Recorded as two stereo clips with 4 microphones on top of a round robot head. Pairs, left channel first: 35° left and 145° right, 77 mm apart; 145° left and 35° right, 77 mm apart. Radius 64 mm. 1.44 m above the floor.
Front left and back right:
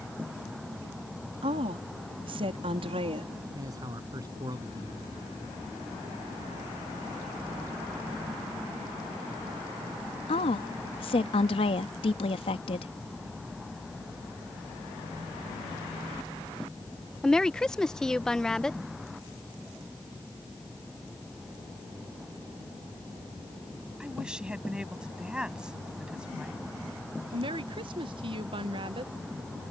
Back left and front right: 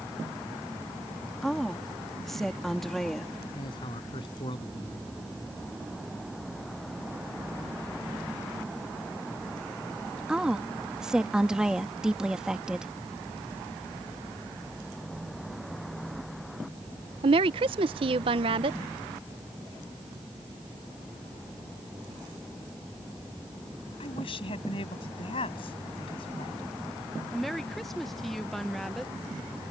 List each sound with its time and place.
1.4 s a woman speaking: 130° right
3.5 s a man speaking: 170° left
10.3 s a woman speaking: 45° left
17.2 s a woman speaking: 45° right
24.0 s a woman speaking: 135° left
27.3 s a woman speaking: 130° right